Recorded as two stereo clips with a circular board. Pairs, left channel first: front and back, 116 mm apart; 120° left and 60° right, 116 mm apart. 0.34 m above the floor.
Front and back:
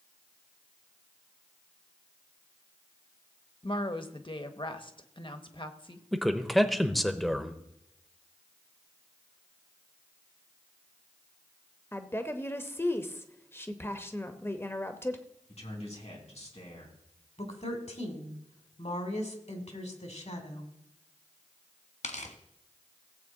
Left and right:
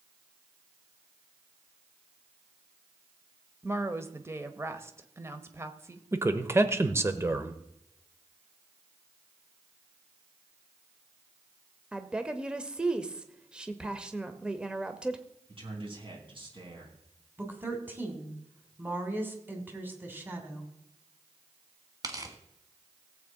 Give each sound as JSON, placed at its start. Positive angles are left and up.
{"t": 3.6, "sound": "a woman speaking", "azimuth_deg": 0, "distance_m": 1.1}
{"t": 6.1, "sound": "a man speaking", "azimuth_deg": -90, "distance_m": 0.9}
{"t": 11.9, "sound": "a woman speaking", "azimuth_deg": 5, "distance_m": 0.9}
{"t": 15.5, "sound": "a man speaking", "azimuth_deg": -20, "distance_m": 3.5}
{"t": 17.4, "sound": "a woman speaking", "azimuth_deg": 10, "distance_m": 2.5}
{"t": 22.0, "sound": "tearing paper", "azimuth_deg": 0, "distance_m": 1.5}